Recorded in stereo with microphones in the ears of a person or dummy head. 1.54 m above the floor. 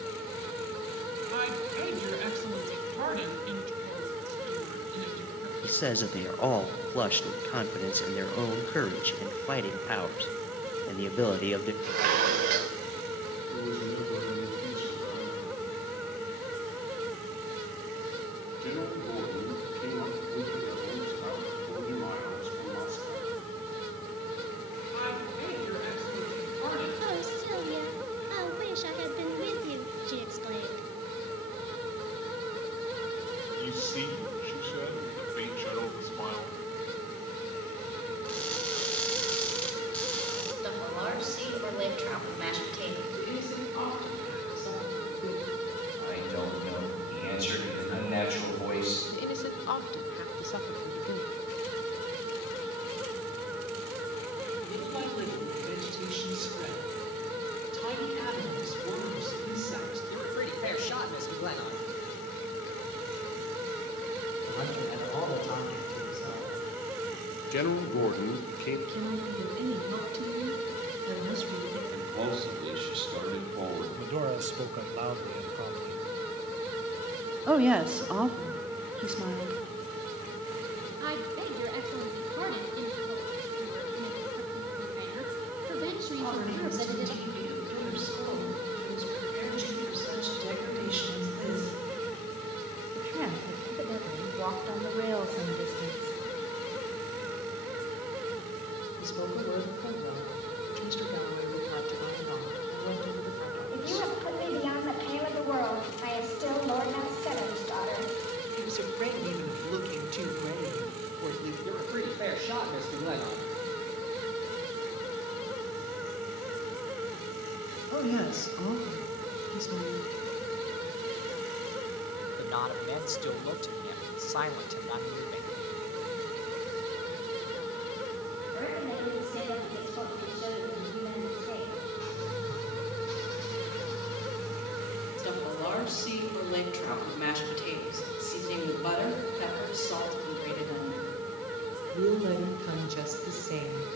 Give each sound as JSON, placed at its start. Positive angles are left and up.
{"t": 1.3, "sound": "a woman speaking", "side_deg": -40, "distance_m": 2.5}
{"t": 5.6, "sound": "a man speaking", "side_deg": 10, "distance_m": 0.6}
{"t": 11.8, "sound": "dishes clattering", "side_deg": -50, "distance_m": 1.1}
{"t": 13.5, "sound": "a man speaking", "side_deg": 50, "distance_m": 3.0}
{"t": 18.6, "sound": "a man speaking", "side_deg": 40, "distance_m": 2.5}
{"t": 24.9, "sound": "a woman speaking", "side_deg": 40, "distance_m": 6.0}
{"t": 27.0, "sound": "a woman speaking", "side_deg": -45, "distance_m": 1.0}
{"t": 33.6, "sound": "a man speaking", "side_deg": 15, "distance_m": 2.0}
{"t": 38.2, "sound": "crushing", "side_deg": 10, "distance_m": 1.0}
{"t": 40.6, "sound": "a woman speaking", "side_deg": -5, "distance_m": 6.0}
{"t": 43.1, "sound": "a woman speaking", "side_deg": 40, "distance_m": 6.5}
{"t": 46.0, "sound": "a man speaking", "side_deg": 55, "distance_m": 7.0}
{"t": 49.1, "sound": "a woman speaking", "side_deg": 60, "distance_m": 0.9}
{"t": 54.6, "sound": "a woman speaking", "side_deg": -5, "distance_m": 4.5}
{"t": 60.1, "sound": "a man speaking", "side_deg": 80, "distance_m": 1.8}
{"t": 64.5, "sound": "a man speaking", "side_deg": 40, "distance_m": 5.5}
{"t": 67.5, "sound": "a man speaking", "side_deg": 55, "distance_m": 0.9}
{"t": 68.9, "sound": "a woman speaking", "side_deg": -45, "distance_m": 2.5}
{"t": 71.9, "sound": "a man speaking", "side_deg": -30, "distance_m": 1.5}
{"t": 74.0, "sound": "a man speaking", "side_deg": -40, "distance_m": 0.8}
{"t": 77.5, "sound": "a woman speaking", "side_deg": -5, "distance_m": 0.7}
{"t": 81.0, "sound": "a woman speaking", "side_deg": -25, "distance_m": 1.0}
{"t": 86.1, "sound": "a woman speaking", "side_deg": -10, "distance_m": 8.5}
{"t": 93.0, "sound": "a woman speaking", "side_deg": -10, "distance_m": 1.0}
{"t": 99.0, "sound": "a woman speaking", "side_deg": 85, "distance_m": 2.5}
{"t": 103.7, "sound": "a woman speaking", "side_deg": 35, "distance_m": 4.0}
{"t": 108.6, "sound": "a woman speaking", "side_deg": -35, "distance_m": 1.5}
{"t": 111.6, "sound": "a man speaking", "side_deg": -25, "distance_m": 1.6}
{"t": 117.9, "sound": "a woman speaking", "side_deg": 75, "distance_m": 1.8}
{"t": 122.4, "sound": "a man speaking", "side_deg": 65, "distance_m": 0.7}
{"t": 128.5, "sound": "a woman speaking", "side_deg": 15, "distance_m": 4.5}
{"t": 132.0, "sound": "writing", "side_deg": 15, "distance_m": 3.0}
{"t": 135.2, "sound": "a woman speaking", "side_deg": 50, "distance_m": 3.5}
{"t": 141.9, "sound": "a woman speaking", "side_deg": -60, "distance_m": 1.1}